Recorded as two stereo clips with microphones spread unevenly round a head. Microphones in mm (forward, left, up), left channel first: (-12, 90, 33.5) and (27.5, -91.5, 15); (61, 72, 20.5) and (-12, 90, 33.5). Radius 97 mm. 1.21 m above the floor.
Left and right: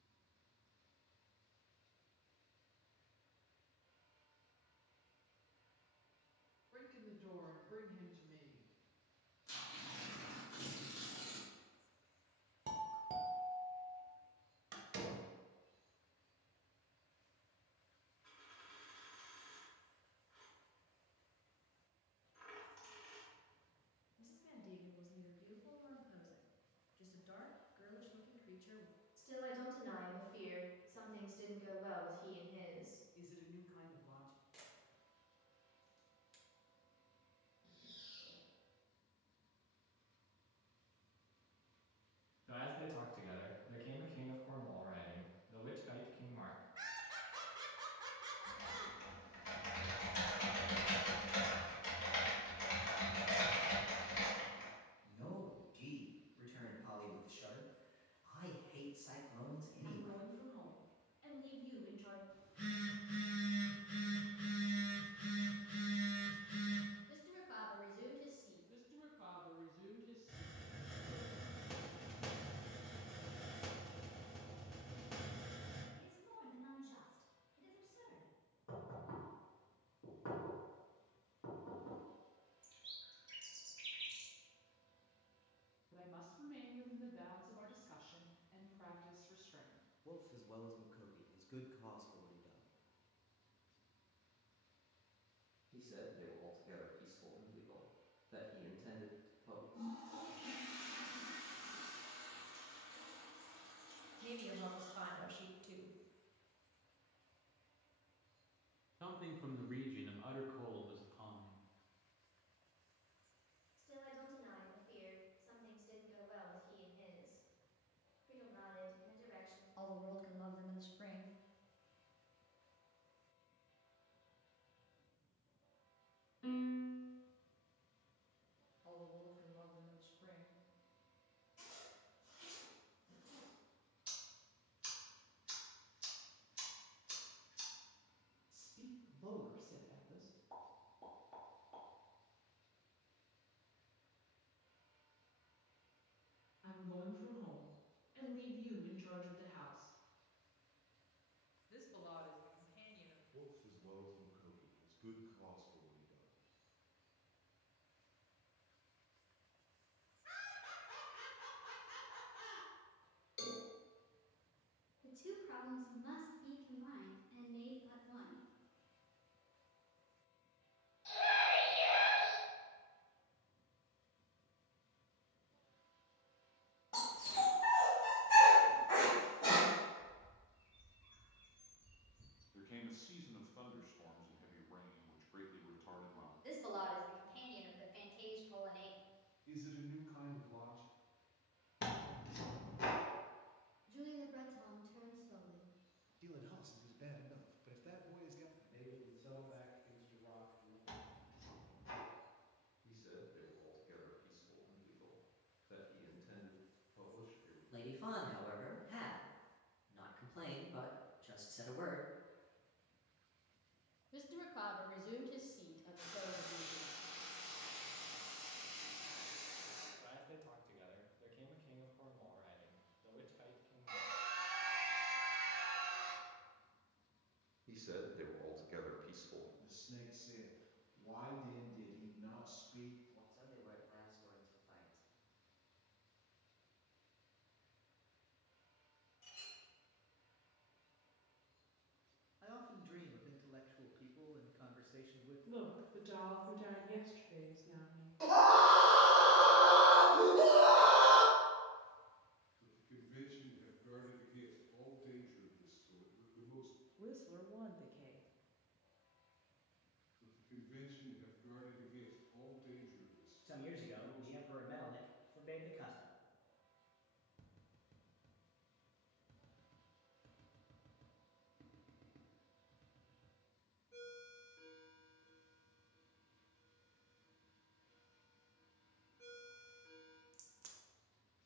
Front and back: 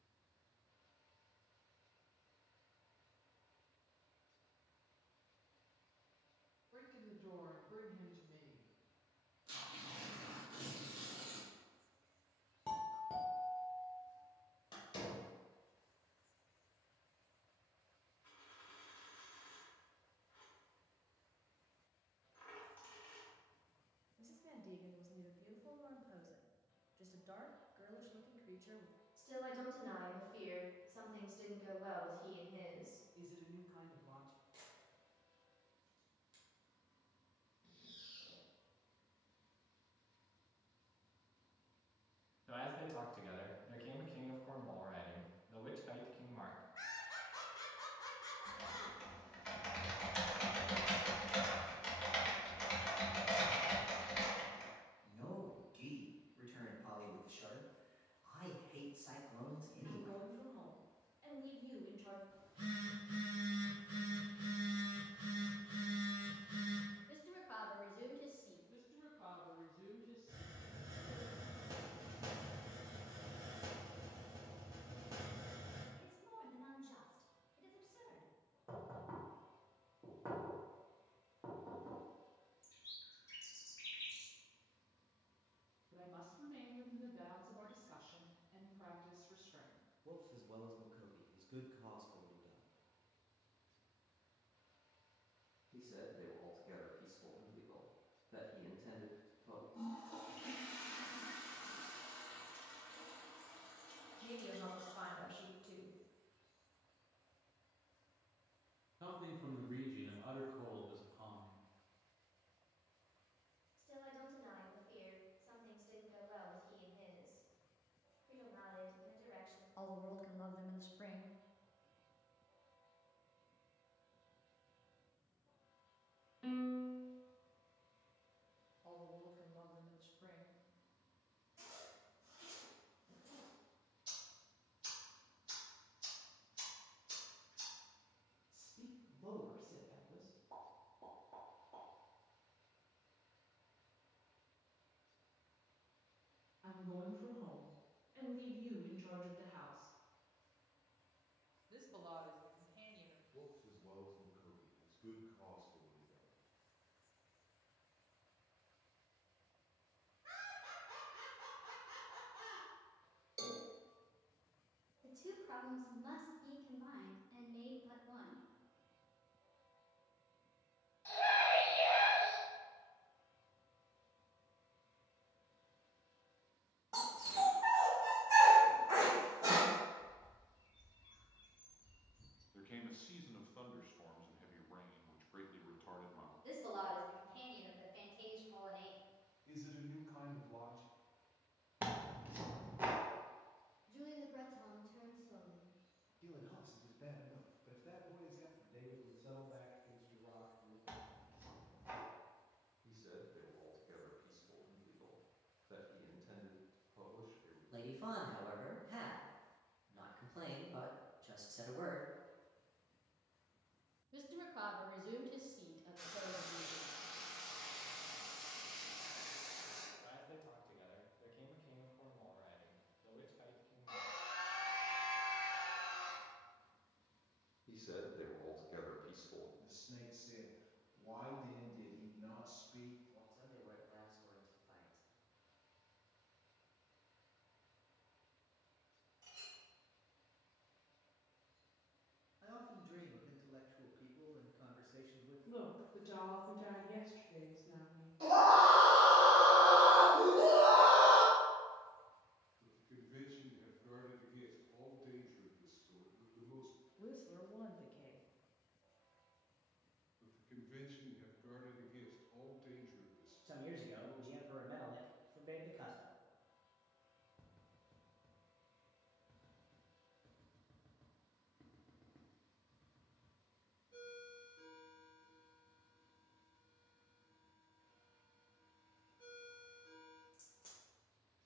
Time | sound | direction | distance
6.7 | a woman speaking | 160° right | 1.6 m
9.5 | tearing paper | 175° left | 1.1 m
12.7 | a doorbell | 75° right | 0.7 m
14.7 | a door slam | 45° right | 0.7 m
18.2 | a dropped coin | 40° left | 0.9 m
24.2 | a woman speaking | 110° left | 0.8 m
29.2 | a woman speaking | 150° left | 1.7 m
33.1 | a man speaking | 150° left | 0.8 m
34.5 | a camera shutter | 165° right | 1.0 m
37.6 | a squeak | 65° left | 0.8 m
42.5 | a man speaking | 70° left | 1.9 m
46.8 | laughter | 15° right | 0.7 m
48.5 | typing on a keyboard | 75° left | 1.2 m
55.0 | a man speaking | 90° left | 1.7 m
59.8 | a woman speaking | 135° left | 1.7 m
62.3 | a phone buzzing | 175° right | 1.2 m
67.1 | a woman speaking | 55° left | 1.1 m
68.7 | a woman speaking | 125° right | 0.9 m
70.3 | a hiss | 165° right | 0.8 m
76.0 | a woman speaking | 65° left | 1.6 m
78.7 | knocking | 115° left | 1.3 m
82.6 | a bird | 30° right | 0.5 m
85.9 | a woman speaking | 170° right | 0.8 m
90.0 | a man speaking | straight behind | 0.5 m
95.7 | a man speaking | 135° right | 1.2 m
99.7 | a toilet flushing | 60° left | 1.1 m
104.2 | a woman speaking | 105° right | 0.7 m
109.0 | a man speaking | 155° right | 0.7 m
113.8 | a woman speaking | 175° left | 1.5 m
119.8 | a woman speaking | 30° left | 0.6 m
126.4 | a piano | 90° left | 0.8 m
128.8 | a woman speaking | 60° left | 1.3 m
131.6 | a zipper | 145° left | 1.4 m
134.1 | ticking | 165° right | 1.4 m
138.5 | a woman speaking | 135° right | 0.7 m
140.5 | a pop | 165° right | 0.8 m
146.6 | a woman speaking | 120° left | 1.6 m
151.7 | a woman speaking | 140° left | 0.6 m
153.3 | a man speaking | 75° right | 0.6 m
160.2 | laughter | 165° left | 1.6 m
163.4 | a cowbell | 130° left | 0.7 m
165.0 | a woman speaking | 130° left | 1.5 m
171.1 | a scream | 45° left | 1.2 m
176.9 | a dog barking | 160° left | 1.7 m
180.0 | a bird | 5° left | 0.9 m
182.5 | a man speaking | 30° left | 0.7 m
186.4 | a woman speaking | 165° right | 1.4 m
189.5 | a man speaking | 125° left | 1.4 m
191.8 | tearing paper | 115° left | 0.6 m
193.9 | a woman speaking | 135° right | 0.8 m
196.2 | a man speaking | 70° right | 0.5 m
198.6 | a man speaking | 165° left | 1.4 m
200.9 | tearing paper | 100° left | 1.2 m
202.8 | a man speaking | 140° left | 0.9 m
207.7 | a man speaking | 130° left | 1.3 m
214.1 | a woman speaking | 170° left | 0.5 m
216.0 | frying | 80° left | 0.7 m
220.0 | a man speaking | 15° right | 0.7 m
223.9 | a scream | 40° right | 0.7 m
227.7 | a man speaking | 30° right | 0.6 m
229.6 | a man speaking | 135° left | 1.5 m
233.3 | a man speaking | 175° left | 1.4 m
239.2 | a clink | 145° left | 2.0 m
242.4 | a man speaking | 150° right | 0.6 m
245.5 | a woman speaking | 20° right | 0.7 m
248.2 | a scream | 170° right | 1.5 m
252.6 | a man speaking | 135° left | 1.6 m
257.0 | a woman speaking | 25° right | 0.5 m
260.2 | a man speaking | 70° left | 1.3 m
263.4 | a man speaking | 135° left | 0.6 m
267.4 | tapping | 110° right | 0.5 m
273.9 | a ringtone | straight behind | 1.4 m
280.3 | a crack | 60° right | 0.6 m